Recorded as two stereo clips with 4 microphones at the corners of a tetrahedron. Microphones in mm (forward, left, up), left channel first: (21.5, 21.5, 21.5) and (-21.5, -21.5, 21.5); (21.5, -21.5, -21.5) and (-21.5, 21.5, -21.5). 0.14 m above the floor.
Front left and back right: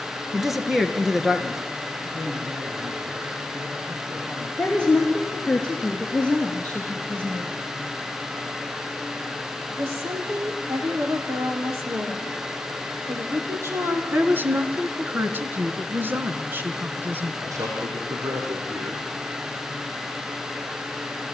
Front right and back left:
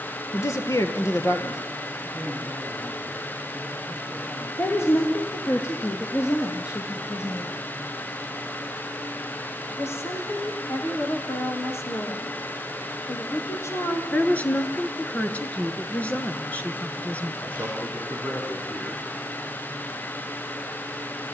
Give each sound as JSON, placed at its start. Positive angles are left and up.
{"t": 0.3, "sound": "a man speaking", "azimuth_deg": -45, "distance_m": 2.0}
{"t": 2.0, "sound": "a man speaking", "azimuth_deg": -100, "distance_m": 9.0}
{"t": 4.6, "sound": "a woman speaking", "azimuth_deg": -20, "distance_m": 3.0}
{"t": 9.8, "sound": "a woman speaking", "azimuth_deg": -90, "distance_m": 4.0}
{"t": 14.1, "sound": "a woman speaking", "azimuth_deg": -95, "distance_m": 2.0}
{"t": 17.4, "sound": "a man speaking", "azimuth_deg": -110, "distance_m": 7.0}